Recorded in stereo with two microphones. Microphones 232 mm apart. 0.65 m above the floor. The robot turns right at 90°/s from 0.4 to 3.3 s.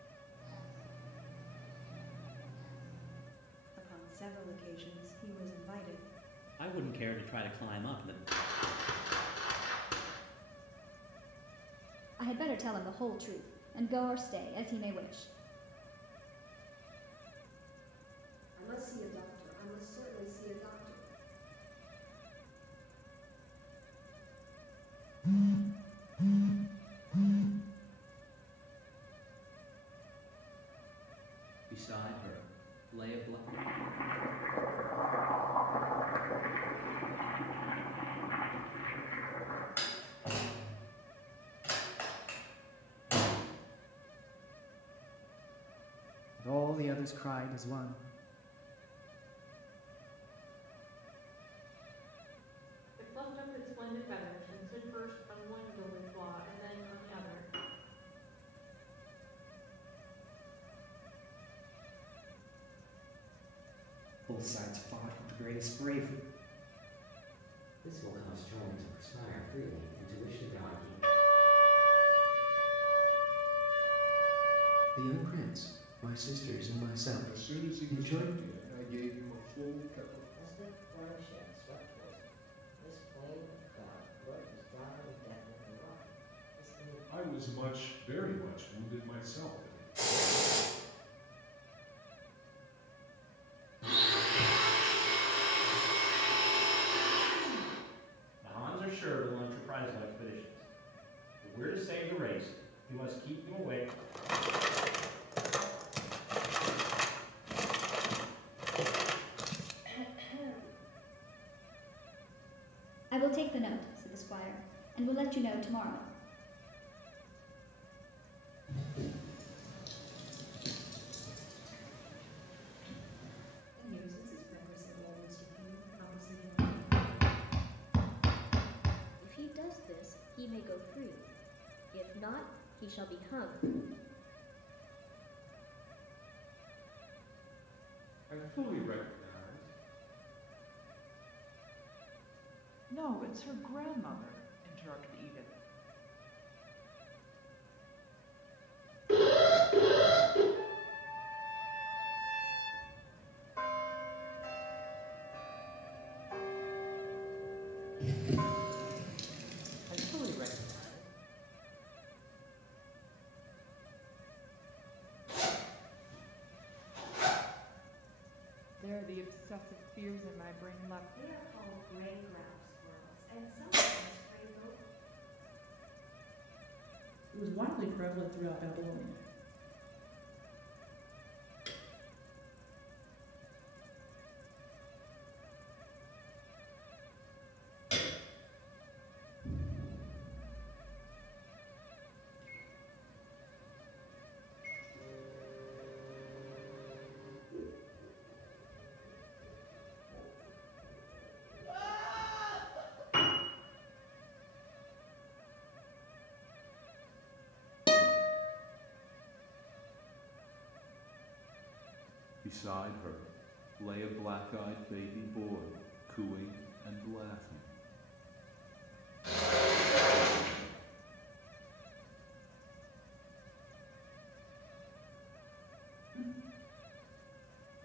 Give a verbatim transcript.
Upon several occasions, he was invited. I wouldn't care to try to climb up the... I had better tell him the whole truth, and go or stay, as he may wish. I must see a doctor. I must certainly see a doctor. Beside her lay a black... And all the others cried as one. It fluffed up its splendid feathers and stood first on one gilded claw and then on the other. Both sides fought with the greatest bravery. This will cause Charlie to perspire freely and to wish to die he... The young prince, my sisters and myself, as soon as he was enjoyed, I gave him a full cup of... As the brown shed swept towards him, this flame of cloud, blood was dry and definite and rocky. This gleam... I was much, very much wounded myself. The Hans are sure to launch reprisal expeditions. If we're to save the race, we must keep them away. I will take the note, said the squire, and will let you know tomorrow. And here's Missus Becker, said Walter stiffly, opposite him. If he does this, he may go free. If not, he shall be hung. I fully recognize. No, it's her grandmother, interrupted Edith. I fully recognize. There are the obsessive fears in my brain left. They are called gray grouse squirrels, and sometimes gray goat. It was widely prevalent throughout Babylonia. Beside her lay a black-eyed baby boy, cooing and laughing.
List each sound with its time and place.
3.8 s a woman speaking: centre (ahead or behind), 1.0 m
6.6 s a man speaking: 35° left (ahead or behind), 0.7 m
8.3 s a whoosh: 75° left (ahead or behind), 0.9 m
12.2 s a woman speaking: 20° right (ahead or behind), 0.5 m
18.6 s a woman speaking: 65° right (ahead or behind), 1.4 m
25.2 s a phone buzzing: 15° left (ahead or behind), 0.6 m
31.7 s a man speaking: 55° right (ahead or behind), 1.1 m
33.5 s boiling: 20° left (ahead or behind), 1.0 m
39.8 s a door slam: 10° left (ahead or behind), 1.9 m
46.4 s a man speaking: 15° left (ahead or behind), 0.7 m
53.0 s a woman speaking: 15° right (ahead or behind), 2 m
57.5 s a piano: 55° left (ahead or behind), 1.3 m
64.3 s a man speaking: 35° right (ahead or behind), 1.2 m
67.8 s a man speaking: 65° left (ahead or behind), 1.9 m
71.0 s a trumpet: 30° left (ahead or behind), 0.9 m
75.0 s a man speaking: 15° right (ahead or behind), 1.4 m
77.3 s a man speaking: 35° right (ahead or behind), 1.2 m
80.4 s a man speaking: 30° left (ahead or behind), 2.5 m
87.1 s a man speaking: 60° left (ahead or behind), 3 m
90.0 s a hiss: 60° left (ahead or behind), 3.5 m
93.8 s a blender: 75° left (ahead or behind), 1.6 m
98.4 s a man speaking: 5° right (ahead or behind), 3.5 m
103.9 s a drawer: centre (ahead or behind), 0.6 m
109.8 s throat clearing: 45° right (ahead or behind), 1.0 m
113.1 s a woman speaking: 30° left (ahead or behind), 1.0 m
118.7 s running footsteps: 30° left (ahead or behind), 2.5 m; by 123.6 s centre (ahead or behind), 4 m
123.8 s a woman speaking: 60° right (ahead or behind), 1.6 m
126.6 s hammering: 10° left (ahead or behind), 1.7 m
129.2 s a woman speaking: 40° left (ahead or behind), 0.7 m
133.6 s a thud: 80° left, 2.5 m
138.3 s a man speaking: 40° left (ahead or behind), 1.3 m
142.9 s a woman speaking: 5° left (ahead or behind), 0.9 m
149.1 s an alarm: 60° right (ahead or behind), 2.5 m
150.5 s a trumpet: 65° left (ahead or behind), 4 m
152.7 s a bell: 10° left (ahead or behind), 0.7 m
158.0 s running footsteps: 5° left (ahead or behind), 0.8 m; by 160.9 s 50° right (ahead or behind), 1.5 m
159.9 s a man speaking: 20° right (ahead or behind), 0.9 m
165.3 s a zipper: 50° left (ahead or behind), 4.5 m
168.8 s a woman speaking: 10° right (ahead or behind), 0.6 m
171.2 s a woman speaking: 70° left (ahead or behind), 4 m
173.7 s tearing paper: 15° right (ahead or behind), 0.8 m
177.3 s a woman speaking: 45° right (ahead or behind), 1.1 m
181.7 s a piano: 50° left (ahead or behind), 0.7 m
187.9 s a piano: 25° left (ahead or behind), 2 m
189.4 s an explosion: 50° left (ahead or behind), 2.5 m
192.4 s a microwave: 5° right (ahead or behind), 1.5 m
197.5 s scissors: 40° left (ahead or behind), 3 m
201.7 s crying: centre (ahead or behind), 3.5 m
203.1 s a piano: 40° left (ahead or behind), 2.5 m
207.9 s a guitar: 20° left (ahead or behind), 0.9 m
212.4 s a man speaking: 10° right (ahead or behind), 0.8 m
219.2 s a sliding door: 65° left (ahead or behind), 1.8 m
226.2 s a giggle: 55° right (ahead or behind), 2 m